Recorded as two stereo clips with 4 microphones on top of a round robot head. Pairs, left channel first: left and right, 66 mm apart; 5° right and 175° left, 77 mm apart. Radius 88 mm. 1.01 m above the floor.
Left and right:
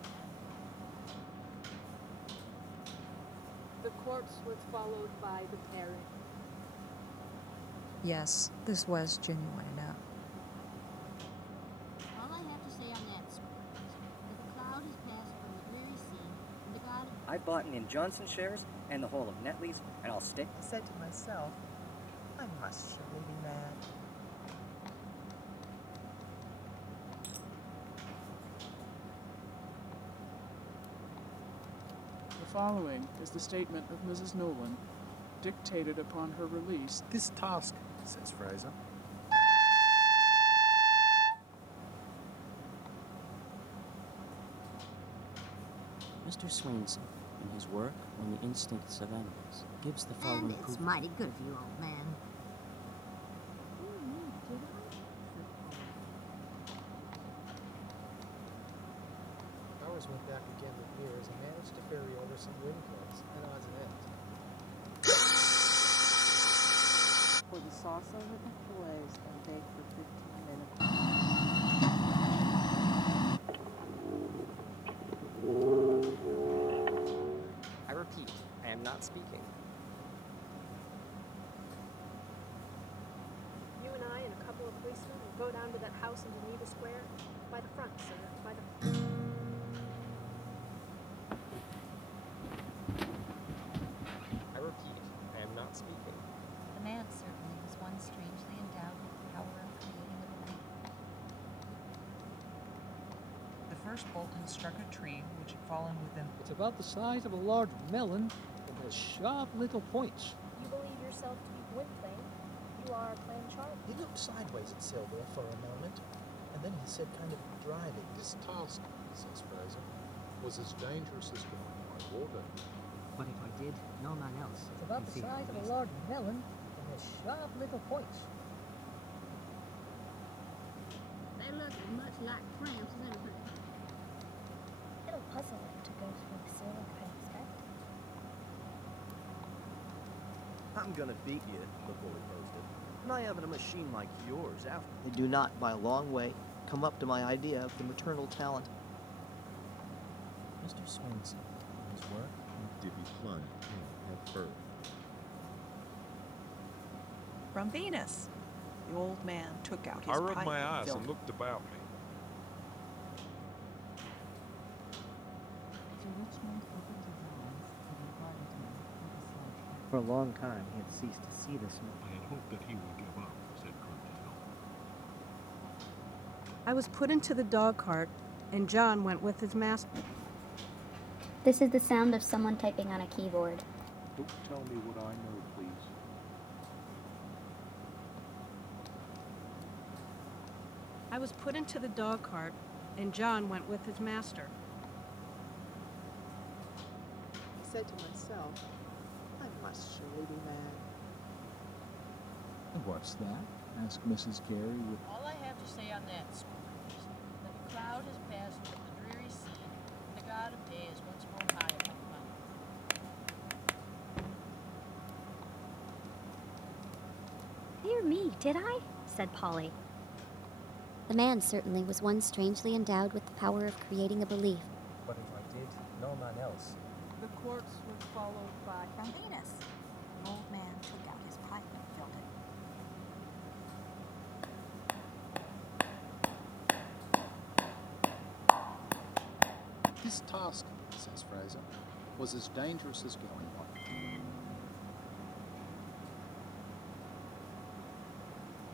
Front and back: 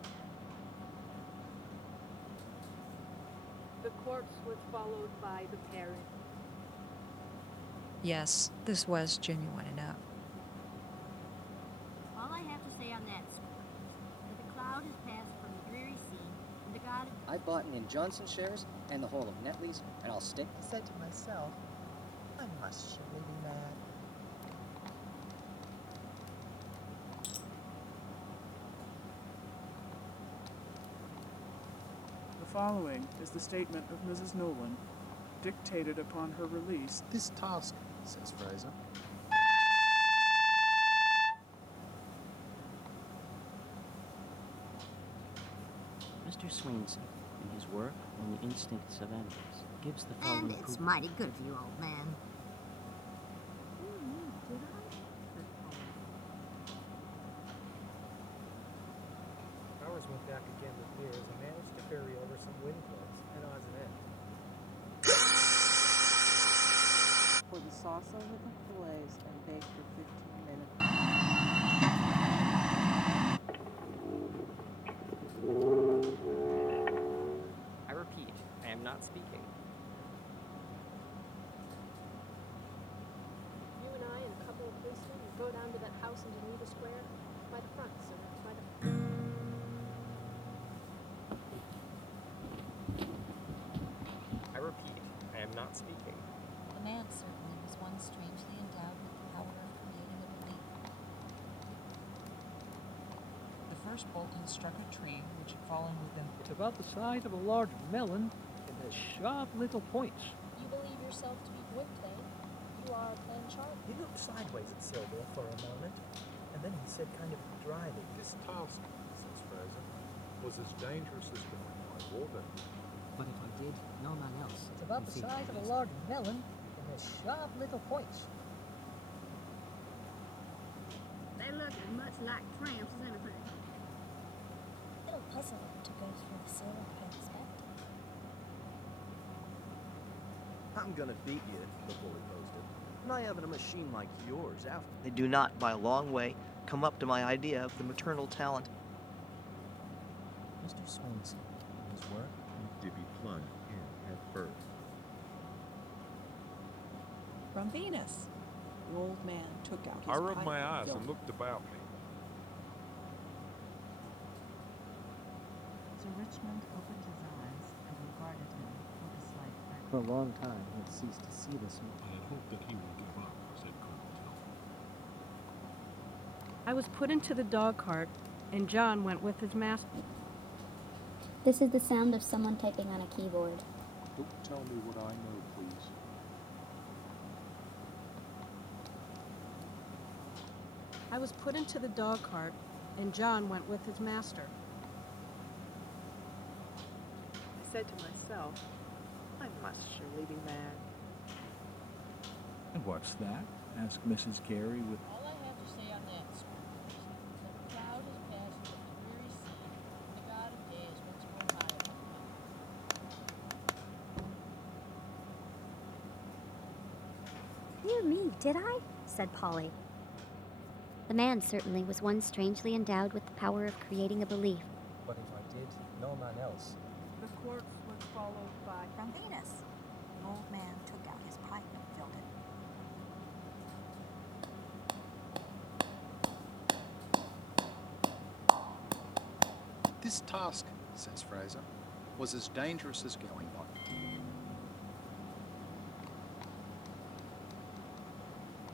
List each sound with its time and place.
3.8 s a woman speaking: 110° right
8.0 s a woman speaking: 85° left
12.2 s a woman speaking: 60° left
17.3 s a man speaking: 145° left
20.6 s a woman speaking: 140° left
27.2 s a dropped coin: 20° right
32.4 s a woman speaking: 65° right
37.1 s a man speaking: 140° right
39.3 s a trumpet: 90° right
46.2 s a man speaking: 110° right
50.2 s a woman speaking: 45° left
53.8 s a woman speaking: 90° right
59.8 s a man speaking: 70° right
65.0 s a drill: 120° left
67.5 s a woman speaking: 125° left
70.8 s a door slam: 95° left
73.5 s a squeak: 80° right
77.9 s a man speaking: 120° right
83.8 s a woman speaking: 135° right
88.8 s a guitar: 120° right
91.3 s footsteps: 175° left; by 94.4 s 175° right
94.5 s a man speaking: 55° left
96.8 s a woman speaking: 10° left
103.7 s a woman speaking: straight ahead
106.4 s a man speaking: 75° right
110.6 s a woman speaking: 25° right
113.9 s a man speaking: 70° right
118.2 s a man speaking: 75° right
123.2 s a man speaking: 10° right
124.7 s a man speaking: 40° left
131.4 s a woman speaking: 50° left
135.1 s a woman speaking: 15° right
140.8 s a man speaking: 50° right
145.0 s a man speaking: 75° left
150.6 s a man speaking: 55° right
152.8 s a man speaking: 85° right
157.6 s a woman speaking: 170° right
160.1 s a man speaking: 145° left
166.0 s a woman speaking: 95° left
169.9 s a man speaking: 160° right
172.0 s a man speaking: 5° right
176.7 s a woman speaking: 120° right
179.9 s typing on a keyboard: 165° right
184.2 s a woman speaking: 20° left
191.1 s a woman speaking: 10° left
197.6 s a woman speaking: 65° left
202.7 s a man speaking: 60° left
205.1 s a woman speaking: straight behind
211.4 s tapping: 140° right
214.2 s a cupboard door: 165° right
217.8 s a woman speaking: 20° right
221.1 s a woman speaking: 80° right
225.1 s a man speaking: 130° left
227.2 s a woman speaking: 125° right
229.0 s a woman speaking: 125° left
234.4 s a clap: 155° left
240.0 s a man speaking: 85° left
243.8 s a microwave: 10° left